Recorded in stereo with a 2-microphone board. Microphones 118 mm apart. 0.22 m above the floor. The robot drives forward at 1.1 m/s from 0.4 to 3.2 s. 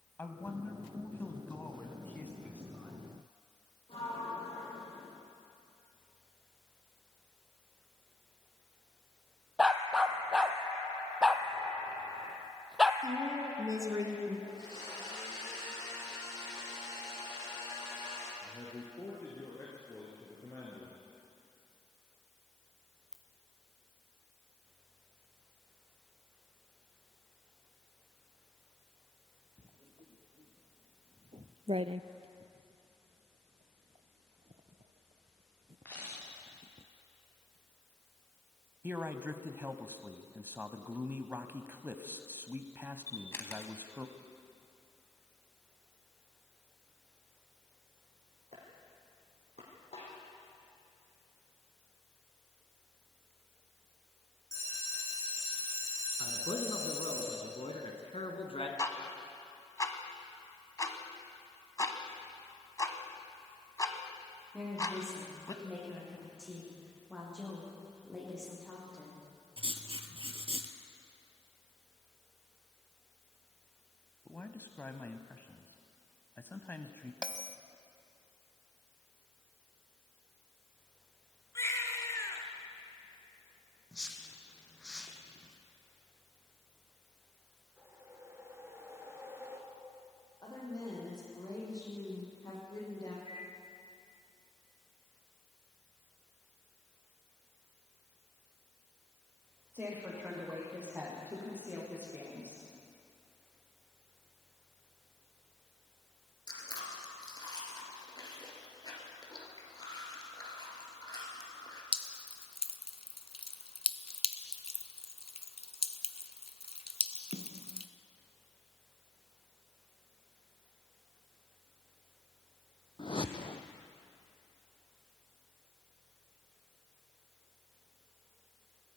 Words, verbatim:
I wonder who he'll go with his next time. Oh, misery. I have reported your exploits to the commander. Writing. Here I drifted helplessly and saw the gloomy rocky cliffs sweep past me as I was hurled. On the bosom of the road was embroidered a terrible dragon. Mary hastened, making her a cup of tea, while Joe, lately so talkative, why describe my impressions? I sometimes dream. Other men as brave as you have ridden down. Sanford turned away his head to conceal his feelings.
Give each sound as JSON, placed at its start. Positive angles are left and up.
{"t": 0.2, "sound": "a man speaking", "side_deg": 20, "distance_m": 1.7}
{"t": 3.9, "sound": "a sliding door", "side_deg": 50, "distance_m": 7.5}
{"t": 9.6, "sound": "a dog barking", "side_deg": -10, "distance_m": 1.7}
{"t": 13.0, "sound": "a woman speaking", "side_deg": -30, "distance_m": 2.0}
{"t": 14.5, "sound": "a blender", "side_deg": 40, "distance_m": 9.5}
{"t": 18.4, "sound": "a man speaking", "side_deg": 25, "distance_m": 4.0}
{"t": 23.1, "sound": "a ringtone", "side_deg": -5, "distance_m": 1.4}
{"t": 29.6, "sound": "writing", "side_deg": -60, "distance_m": 0.6}
{"t": 35.9, "sound": "a camera shutter", "side_deg": 20, "distance_m": 8.0}
{"t": 38.8, "sound": "a man speaking", "side_deg": -20, "distance_m": 1.1}
{"t": 43.1, "sound": "a camera shutter", "side_deg": 20, "distance_m": 1.9}
{"t": 48.5, "sound": "chopping", "side_deg": -70, "distance_m": 5.5}
{"t": 49.9, "sound": "a snare drum", "side_deg": 65, "distance_m": 7.0}
{"t": 54.5, "sound": "a bell", "side_deg": 30, "distance_m": 9.0}
{"t": 56.2, "sound": "a man speaking", "side_deg": 55, "distance_m": 3.0}
{"t": 58.8, "sound": "ticking", "side_deg": 30, "distance_m": 1.5}
{"t": 64.5, "sound": "a woman speaking", "side_deg": -5, "distance_m": 9.0}
{"t": 69.6, "sound": "writing", "side_deg": -50, "distance_m": 1.1}
{"t": 74.2, "sound": "a man speaking", "side_deg": 15, "distance_m": 1.0}
{"t": 77.2, "sound": "a bell", "side_deg": 10, "distance_m": 1.2}
{"t": 81.5, "sound": "a baby crying", "side_deg": 25, "distance_m": 2.5}
{"t": 83.9, "sound": "a whoosh", "side_deg": 5, "distance_m": 2.5}
{"t": 87.8, "sound": "a whoosh", "side_deg": -20, "distance_m": 2.5}
{"t": 90.4, "sound": "a woman speaking", "side_deg": 35, "distance_m": 9.0}
{"t": 93.3, "sound": "a microwave", "side_deg": 55, "distance_m": 2.0}
{"t": 99.7, "sound": "a woman speaking", "side_deg": -15, "distance_m": 8.0}
{"t": 106.5, "sound": "chewing", "side_deg": 35, "distance_m": 4.0}
{"t": 111.9, "sound": "dripping", "side_deg": 65, "distance_m": 1.1}
{"t": 117.3, "sound": "a snare drum", "side_deg": -70, "distance_m": 0.8}
{"t": 123.0, "sound": "a whoosh", "side_deg": 45, "distance_m": 1.4}